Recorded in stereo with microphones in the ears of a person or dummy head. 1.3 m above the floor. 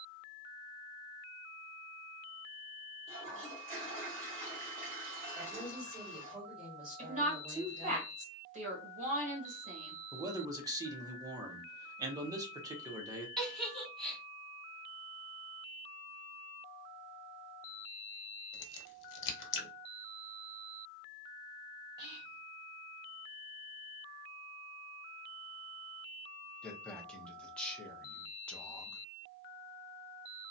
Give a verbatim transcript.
Not two facts. They are one and the same. The weather was exceedingly warm, and on this particular day, Get back into the chair, you dog.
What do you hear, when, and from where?
3.1 s a toilet flushing: 35° right (ahead or behind), 0.9 m
5.3 s a woman speaking: 5° right (ahead or behind), 1.5 m
7.0 s a woman speaking: 40° right (ahead or behind), 1.4 m
10.1 s a man speaking: 15° right (ahead or behind), 0.6 m
13.4 s a giggle: centre (ahead or behind), 0.8 m
18.5 s a crack: 65° left (ahead or behind), 0.7 m
22.0 s whispering: 50° right (ahead or behind), 0.9 m
26.6 s a man speaking: 10° left (ahead or behind), 0.6 m